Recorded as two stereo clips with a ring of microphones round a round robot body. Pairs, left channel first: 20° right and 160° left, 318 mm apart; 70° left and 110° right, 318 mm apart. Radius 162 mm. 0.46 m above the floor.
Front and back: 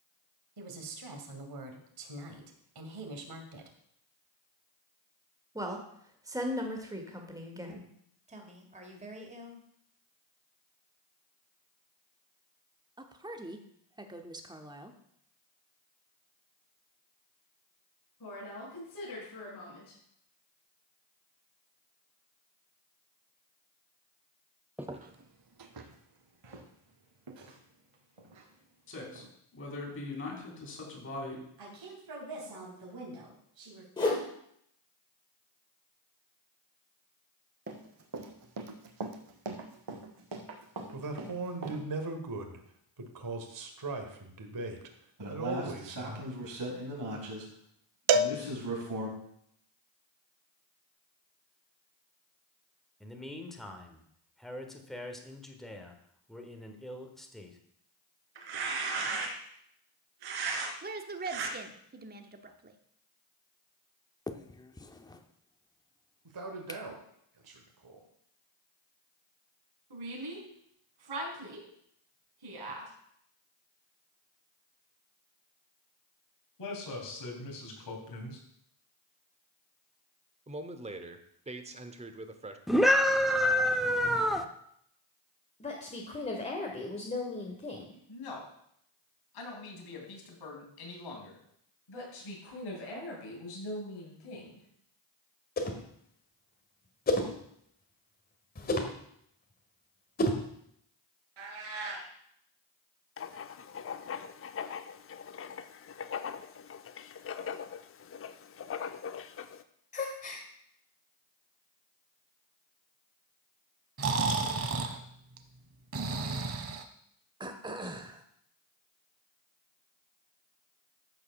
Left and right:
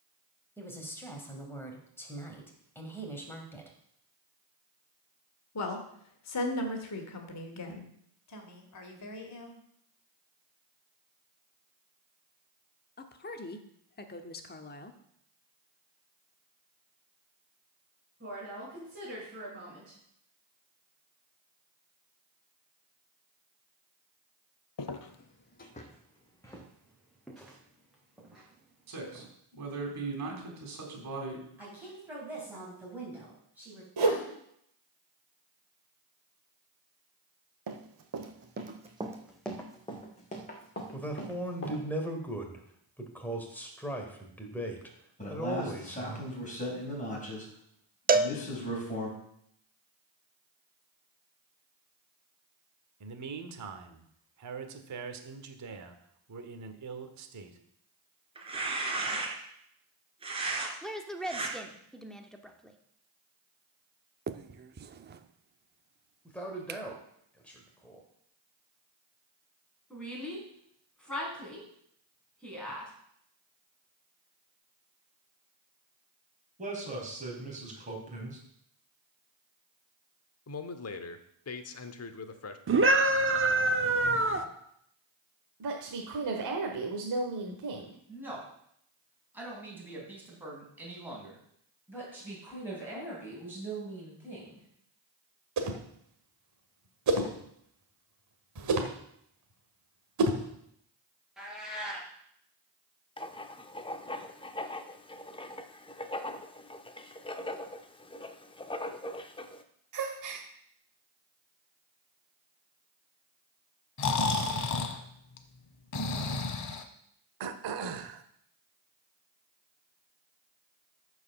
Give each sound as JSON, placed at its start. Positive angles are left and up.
{"t": 0.6, "sound": "a woman speaking", "azimuth_deg": 150, "distance_m": 2.0}
{"t": 5.5, "sound": "a woman speaking", "azimuth_deg": 80, "distance_m": 1.8}
{"t": 8.3, "sound": "a woman speaking", "azimuth_deg": 90, "distance_m": 2.0}
{"t": 13.0, "sound": "a woman speaking", "azimuth_deg": 90, "distance_m": 1.0}
{"t": 18.2, "sound": "a woman speaking", "azimuth_deg": -55, "distance_m": 7.5}
{"t": 24.8, "sound": "footsteps", "azimuth_deg": 70, "distance_m": 0.8}
{"t": 28.9, "sound": "a man speaking", "azimuth_deg": -75, "distance_m": 3.5}
{"t": 31.6, "sound": "a woman speaking", "azimuth_deg": 165, "distance_m": 3.5}
{"t": 34.0, "sound": "a whoosh", "azimuth_deg": -100, "distance_m": 3.0}
{"t": 37.7, "sound": "running footsteps", "azimuth_deg": -145, "distance_m": 1.9}
{"t": 40.9, "sound": "a man speaking", "azimuth_deg": 150, "distance_m": 1.9}
{"t": 45.2, "sound": "a man speaking", "azimuth_deg": 135, "distance_m": 4.0}
{"t": 48.1, "sound": "a cowbell", "azimuth_deg": -175, "distance_m": 0.6}
{"t": 53.0, "sound": "a man speaking", "azimuth_deg": -110, "distance_m": 1.4}
{"t": 58.4, "sound": "tearing paper", "azimuth_deg": 175, "distance_m": 2.0}
{"t": 60.8, "sound": "a woman speaking", "azimuth_deg": 155, "distance_m": 0.9}
{"t": 64.3, "sound": "a finger snap", "azimuth_deg": -90, "distance_m": 0.7}
{"t": 66.2, "sound": "a man speaking", "azimuth_deg": 155, "distance_m": 1.6}
{"t": 69.9, "sound": "a woman speaking", "azimuth_deg": 155, "distance_m": 4.0}
{"t": 76.6, "sound": "a man speaking", "azimuth_deg": -45, "distance_m": 3.5}
{"t": 80.5, "sound": "a man speaking", "azimuth_deg": 90, "distance_m": 1.0}
{"t": 82.7, "sound": "a scream", "azimuth_deg": -115, "distance_m": 0.9}
{"t": 85.6, "sound": "a woman speaking", "azimuth_deg": -90, "distance_m": 1.4}
{"t": 88.1, "sound": "a man speaking", "azimuth_deg": -30, "distance_m": 3.5}
{"t": 91.9, "sound": "a woman speaking", "azimuth_deg": -30, "distance_m": 8.0}
{"t": 95.6, "sound": "a whoosh", "azimuth_deg": -85, "distance_m": 1.6}
{"t": 101.4, "sound": "a cat meowing", "azimuth_deg": 160, "distance_m": 3.0}
{"t": 103.2, "sound": "writing", "azimuth_deg": 0, "distance_m": 0.7}
{"t": 109.9, "sound": "a gasp", "azimuth_deg": -85, "distance_m": 1.8}
{"t": 114.0, "sound": "snoring", "azimuth_deg": 105, "distance_m": 1.0}
{"t": 117.4, "sound": "throat clearing", "azimuth_deg": -125, "distance_m": 1.0}